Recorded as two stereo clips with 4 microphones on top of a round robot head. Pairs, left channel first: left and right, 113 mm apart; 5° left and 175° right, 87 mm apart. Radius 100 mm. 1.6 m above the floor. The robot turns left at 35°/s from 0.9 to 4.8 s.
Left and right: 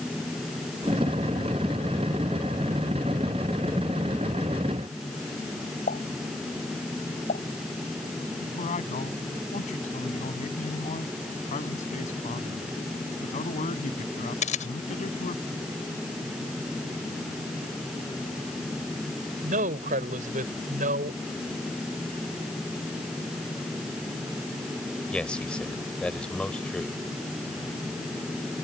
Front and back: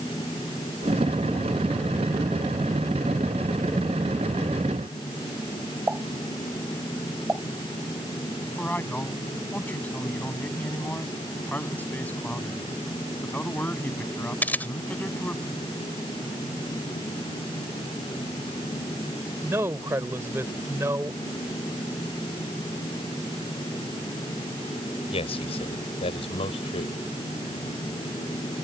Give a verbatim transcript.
Before I go, won't you tell me you don't hate me anymore? Carver's face clouded. Without a word, he picked her up and lifted her to her feet. No, cried Elizabeth, no. Yes, he said, that is most true.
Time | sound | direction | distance
5.9 | a pop | 115° left | ?
8.4 | a man speaking | 75° left | ?
14.4 | a camera shutter | 75° left | ?
19.4 | a man speaking | 105° right | ?
25.1 | a man speaking | 10° left | ?